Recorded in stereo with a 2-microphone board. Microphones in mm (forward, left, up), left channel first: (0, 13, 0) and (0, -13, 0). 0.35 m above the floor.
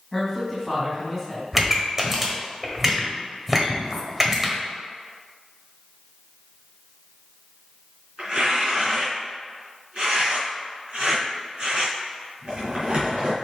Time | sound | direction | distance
0.1 | a woman speaking | 5° left (ahead or behind) | 2.0 m
1.5 | a pop | 15° right (ahead or behind) | 1.3 m
8.2 | tearing paper | 40° right (ahead or behind) | 3 m